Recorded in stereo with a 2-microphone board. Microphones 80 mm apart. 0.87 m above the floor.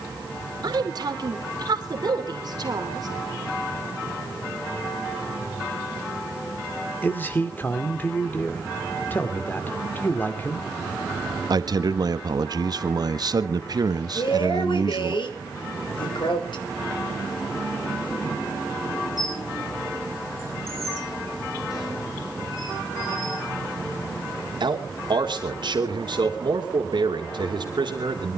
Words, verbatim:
I'm talking possibilities, Charles. Is he kind to you, dear? Tell me that. Do you like him? I tendered my apologies for my sudden appearance Here at an unusual... Here we be, he croaked. Arslan showed himself more forbearing to his prisoner than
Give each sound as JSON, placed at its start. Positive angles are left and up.
{"t": 0.6, "sound": "a woman speaking", "side_deg": -55, "distance_m": 3.0}
{"t": 7.0, "sound": "a man speaking", "side_deg": 25, "distance_m": 1.9}
{"t": 11.5, "sound": "a man speaking", "side_deg": -55, "distance_m": 1.0}
{"t": 14.2, "sound": "a woman speaking", "side_deg": 75, "distance_m": 3.0}
{"t": 19.2, "sound": "a squeak", "side_deg": 50, "distance_m": 7.5}
{"t": 24.6, "sound": "a man speaking", "side_deg": -65, "distance_m": 2.5}